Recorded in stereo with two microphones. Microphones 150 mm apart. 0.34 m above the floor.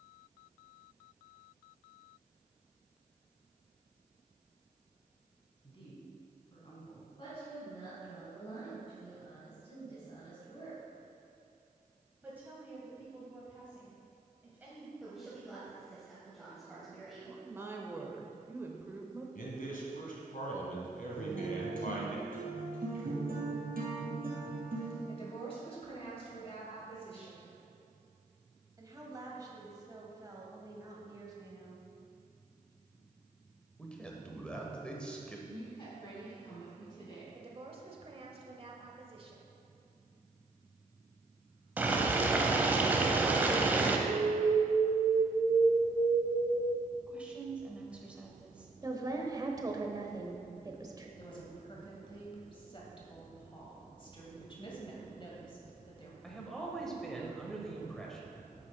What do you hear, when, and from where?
5.6 s a man speaking: 35° left (ahead or behind), 2.5 m
7.2 s a woman speaking: 40° left (ahead or behind), 3 m
12.2 s a woman speaking: 10° right (ahead or behind), 2 m
15.0 s a woman speaking: centre (ahead or behind), 1.9 m
17.2 s a woman speaking: 15° right (ahead or behind), 0.9 m
19.4 s a man speaking: 65° left (ahead or behind), 2 m
21.2 s a guitar: 75° right (ahead or behind), 2 m
25.1 s a woman speaking: 40° left (ahead or behind), 2 m
28.8 s a woman speaking: 25° right (ahead or behind), 1.6 m
33.8 s a man speaking: 5° left (ahead or behind), 1.3 m
35.5 s a woman speaking: 30° left (ahead or behind), 3 m
37.3 s a woman speaking: 40° right (ahead or behind), 1.3 m
41.8 s boiling: 10° right (ahead or behind), 0.8 m
44.1 s an alarm: 65° right (ahead or behind), 1.2 m
47.1 s a woman speaking: 10° right (ahead or behind), 1.3 m
48.8 s a woman speaking: 25° right (ahead or behind), 1.0 m
51.2 s a woman speaking: 35° left (ahead or behind), 1.9 m
56.2 s a man speaking: 5° left (ahead or behind), 1.5 m